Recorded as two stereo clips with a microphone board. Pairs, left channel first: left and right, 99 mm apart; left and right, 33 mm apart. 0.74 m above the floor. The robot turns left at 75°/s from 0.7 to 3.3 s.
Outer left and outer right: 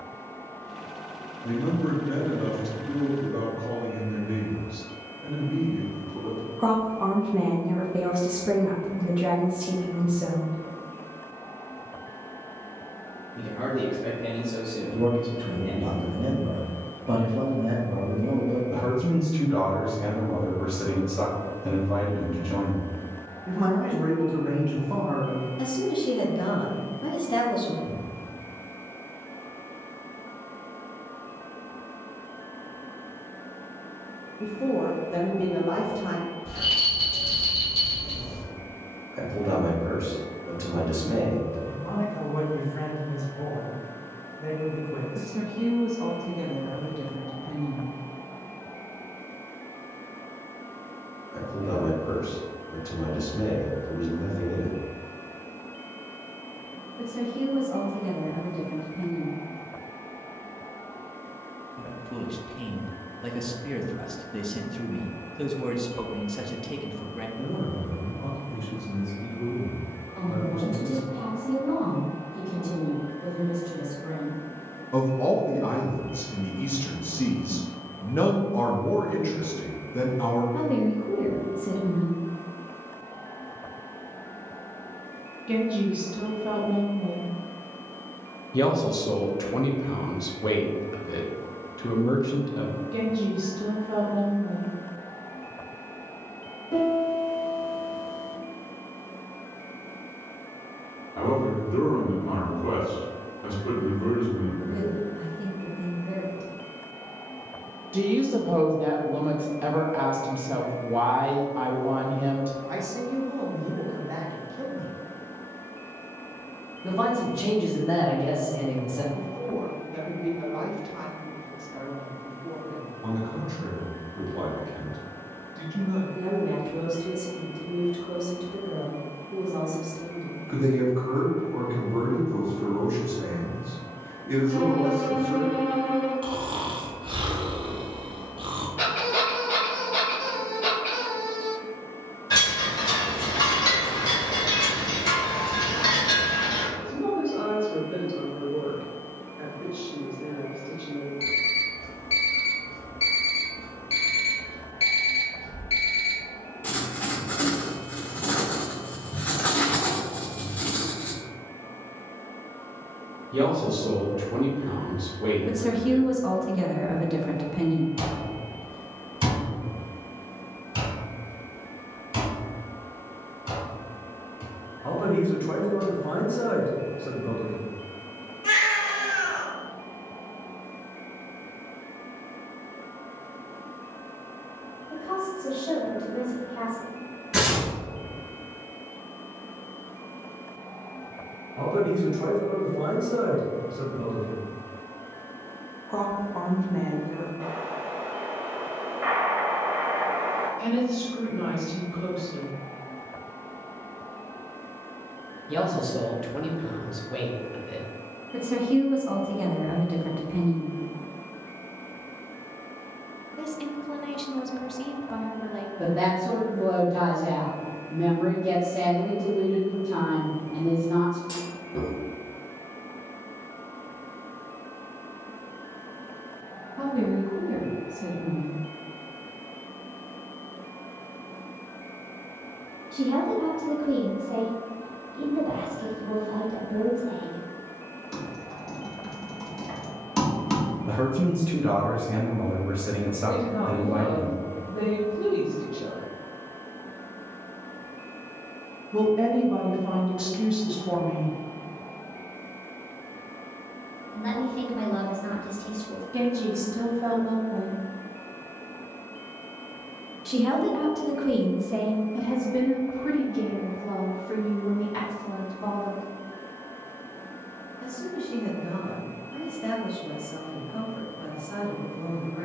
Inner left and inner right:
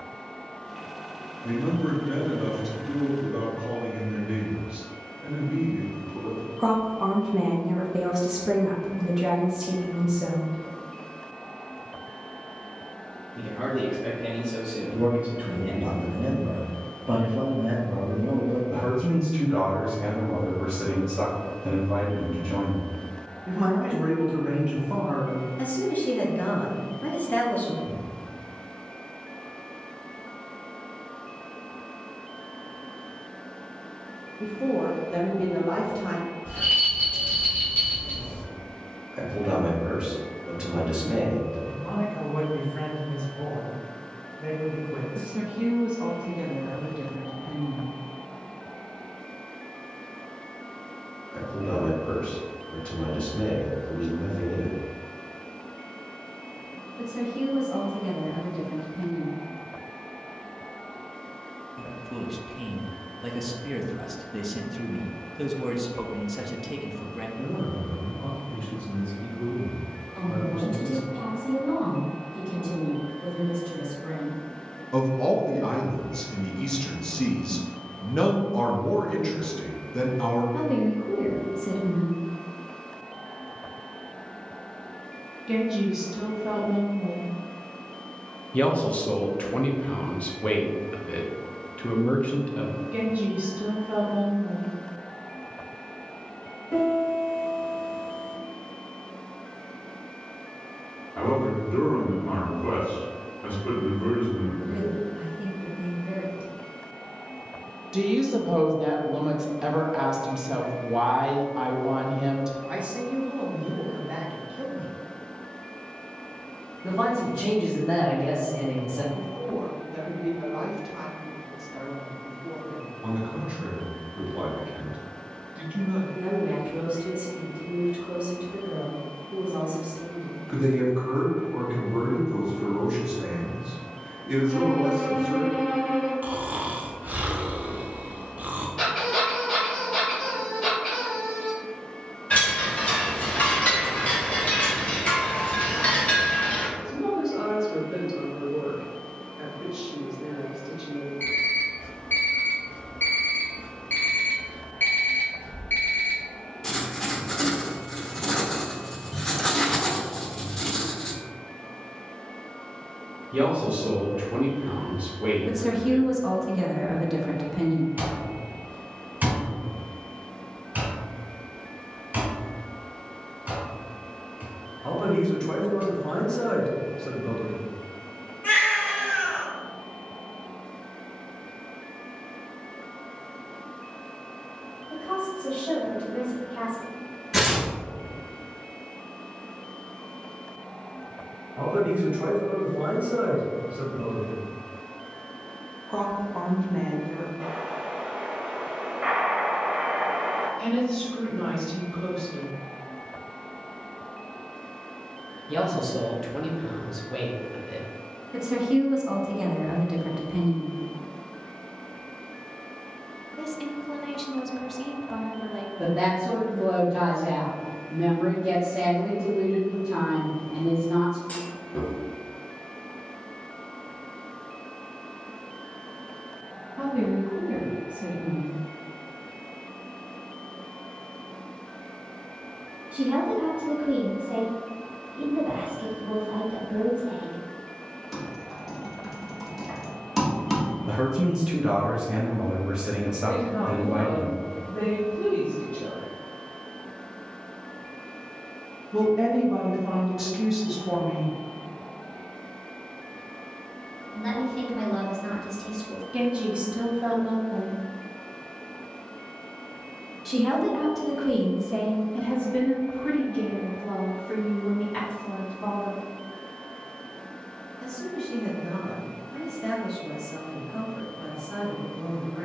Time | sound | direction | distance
1.4 | a man speaking | 95° left | 0.6 m
6.6 | a woman speaking | 10° right (ahead or behind) | 0.5 m
13.3 | a man speaking | 10° left (ahead or behind) | 1.3 m
14.9 | a man speaking | 50° right (ahead or behind) | 0.7 m
18.7 | a man speaking | 5° left (ahead or behind) | 0.8 m
23.5 | a man speaking | 15° right (ahead or behind) | 0.7 m
25.6 | a woman speaking | 55° left (ahead or behind) | 0.8 m
27.9 | a cupboard door | 5° left (ahead or behind) | 1.8 m
34.4 | a woman speaking | 30° left (ahead or behind) | 0.6 m
36.5 | a rattle | 70° left (ahead or behind) | 1.6 m
39.1 | a man speaking | 30° right (ahead or behind) | 1.1 m
41.7 | a man speaking | 35° left (ahead or behind) | 0.8 m
45.1 | a woman speaking | 30° right (ahead or behind) | 0.6 m
51.3 | a man speaking | 40° left (ahead or behind) | 1.4 m
57.0 | a woman speaking | centre (ahead or behind) | 1.4 m
61.8 | a man speaking | 5° left (ahead or behind) | 0.6 m
67.4 | a man speaking | 35° left (ahead or behind) | 1.1 m
70.2 | a woman speaking | 40° left (ahead or behind) | 1.9 m
74.9 | a man speaking | 20° left (ahead or behind) | 0.5 m
80.5 | a woman speaking | 20° left (ahead or behind) | 0.6 m
85.5 | a woman speaking | 15° right (ahead or behind) | 1.0 m
88.5 | a man speaking | 40° left (ahead or behind) | 0.6 m
92.9 | a woman speaking | 45° right (ahead or behind) | 0.9 m
96.7 | a piano | 35° left (ahead or behind) | 1.3 m
101.2 | a man speaking | 65° left (ahead or behind) | 1.4 m
104.6 | a woman speaking | 30° right (ahead or behind) | 0.7 m
107.9 | a woman speaking | 20° right (ahead or behind) | 0.6 m
112.6 | a man speaking | 35° right (ahead or behind) | 0.7 m
116.8 | a man speaking | 10° left (ahead or behind) | 1.0 m
119.1 | a woman speaking | 5° right (ahead or behind) | 0.9 m
123.0 | a man speaking | 40° right (ahead or behind) | 1.0 m
126.1 | a woman speaking | 30° right (ahead or behind) | 0.7 m
130.5 | a man speaking | 25° right (ahead or behind) | 1.4 m
134.5 | a violin | 35° left (ahead or behind) | 2.0 m
136.2 | snoring | 60° right (ahead or behind) | 0.5 m
138.8 | a squeak | 20° left (ahead or behind) | 1.7 m
142.3 | a chime | 45° left (ahead or behind) | 1.2 m
146.8 | a woman speaking | 15° right (ahead or behind) | 1.1 m
151.2 | an alarm clock | 85° left | 1.1 m
156.6 | writing | 15° left (ahead or behind) | 0.7 m
163.3 | a man speaking | 40° right (ahead or behind) | 0.9 m
165.5 | a woman speaking | centre (ahead or behind) | 0.8 m
168.0 | an alarm clock | 60° right (ahead or behind) | 1.7 m
174.8 | a man speaking | 20° left (ahead or behind) | 0.8 m
178.4 | a baby crying | 50° left (ahead or behind) | 2.0 m
184.9 | a woman speaking | 50° left (ahead or behind) | 1.9 m
187.3 | tearing paper | 5° right (ahead or behind) | 1.5 m
191.6 | a man speaking | 50° right (ahead or behind) | 1.6 m
195.9 | a woman speaking | 25° left (ahead or behind) | 0.6 m
197.4 | an explosion | 20° right (ahead or behind) | 0.8 m
200.6 | a woman speaking | 5° left (ahead or behind) | 1.8 m
205.5 | a man speaking | 5° left (ahead or behind) | 0.7 m
208.3 | a woman speaking | 15° right (ahead or behind) | 0.8 m
213.4 | a woman speaking | 5° left (ahead or behind) | 0.5 m
215.8 | a woman speaking | 5° right (ahead or behind) | 0.8 m
221.3 | a clunk | 50° left (ahead or behind) | 0.8 m
226.8 | a woman speaking | 40° right (ahead or behind) | 1.9 m
232.9 | a woman speaking | 45° right (ahead or behind) | 1.5 m
238.1 | typing on a keyboard | 5° left (ahead or behind) | 1.1 m
240.9 | a man speaking | 20° right (ahead or behind) | 0.5 m
243.3 | a woman speaking | 50° left (ahead or behind) | 0.8 m
248.9 | a woman speaking | 10° right (ahead or behind) | 0.9 m
254.1 | a woman speaking | 15° left (ahead or behind) | 1.3 m
256.1 | a woman speaking | 30° right (ahead or behind) | 0.7 m
260.2 | a woman speaking | centre (ahead or behind) | 0.8 m
262.1 | a woman speaking | 40° left (ahead or behind) | 1.8 m
267.8 | a woman speaking | 15° left (ahead or behind) | 0.8 m